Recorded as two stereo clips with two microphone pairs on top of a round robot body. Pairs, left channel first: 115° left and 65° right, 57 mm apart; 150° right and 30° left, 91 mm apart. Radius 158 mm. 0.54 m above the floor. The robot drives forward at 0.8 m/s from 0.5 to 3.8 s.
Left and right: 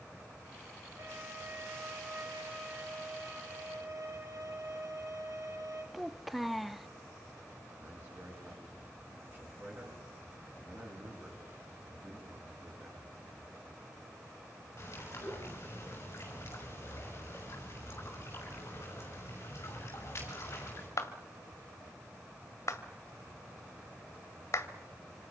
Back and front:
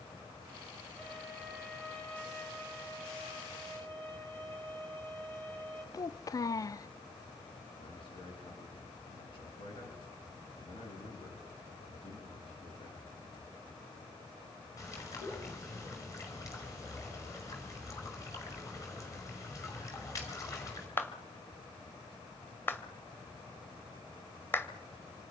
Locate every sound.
1.0 s a violin: 70° right, 6 m; by 5.8 s 90° right, 5.5 m
5.9 s a child speaking: 140° right, 0.6 m
7.8 s a man speaking: 120° right, 6.5 m
14.8 s a bird: 155° left, 6 m
21.0 s a clap: 150° left, 2 m